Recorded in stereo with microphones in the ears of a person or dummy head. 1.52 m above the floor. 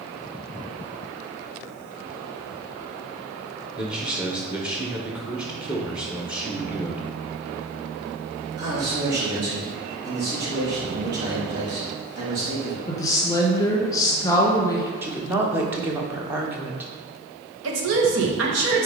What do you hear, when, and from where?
3.8 s a man speaking: 5° right (ahead or behind), 1.3 m
8.6 s a man speaking: 60° right (ahead or behind), 3 m
12.9 s a woman speaking: 20° left (ahead or behind), 1.5 m
15.0 s a woman speaking: 10° right (ahead or behind), 1.1 m
17.6 s a woman speaking: 80° right, 1.8 m